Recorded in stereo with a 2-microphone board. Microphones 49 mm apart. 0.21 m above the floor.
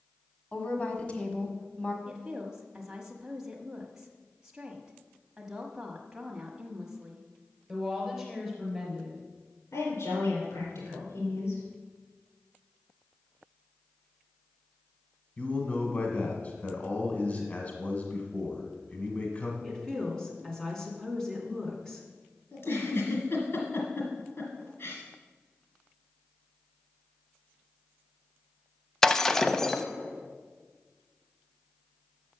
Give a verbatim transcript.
Over by the table, Mark. It feels, as I suppose it looks, straight, a dull thought drawn out aimlessly. I have jolly enough practical. Can you use? You will know by that that all is as was before, and you may come. It feels, as I suppose it looks.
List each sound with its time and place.
0.5 s a woman speaking: 25° left (ahead or behind), 1.4 m
2.0 s a woman speaking: 10° right (ahead or behind), 1.1 m
7.7 s a woman speaking: centre (ahead or behind), 3.5 m
9.7 s a woman speaking: 75° left (ahead or behind), 4 m
15.4 s a man speaking: 30° left (ahead or behind), 1.3 m
19.6 s a woman speaking: 10° left (ahead or behind), 2.5 m
22.5 s a giggle: 55° left (ahead or behind), 2 m
29.0 s breaking glass: 10° left (ahead or behind), 0.5 m